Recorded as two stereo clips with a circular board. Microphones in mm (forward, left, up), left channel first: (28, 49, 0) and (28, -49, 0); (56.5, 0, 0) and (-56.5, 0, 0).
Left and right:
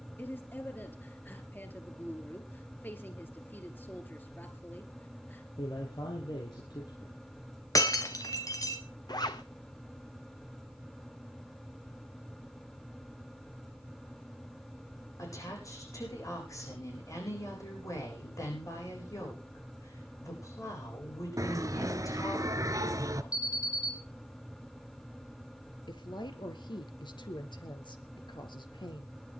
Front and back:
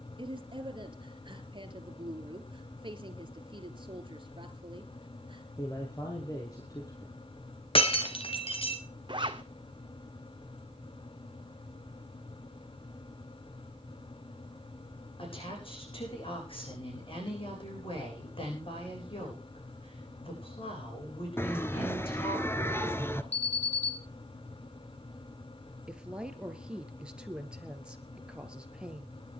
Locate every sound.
0.2 s a woman speaking: 155° left, 2.5 m
5.6 s a man speaking: 55° left, 3 m
7.8 s breaking glass: 35° left, 2.5 m
9.1 s a zipper: 135° left, 1.1 m
15.2 s a woman speaking: 35° left, 8.5 m
21.4 s a bell: 55° right, 1.0 m
23.3 s an alarm: 10° right, 4.5 m
25.9 s a woman speaking: 100° left, 1.9 m